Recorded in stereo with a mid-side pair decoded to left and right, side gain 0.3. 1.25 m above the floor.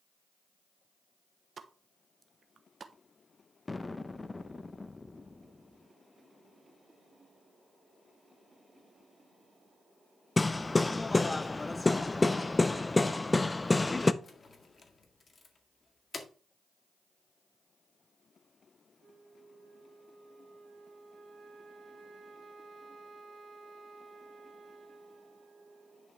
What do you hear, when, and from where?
1.6 s a pop: 55° right, 1.0 m
3.7 s an explosion: 30° left, 0.8 m
10.4 s hammering: 25° left, 0.7 m
14.2 s keys jangling: 45° left, 1.7 m
19.0 s a flute: 70° right, 1.5 m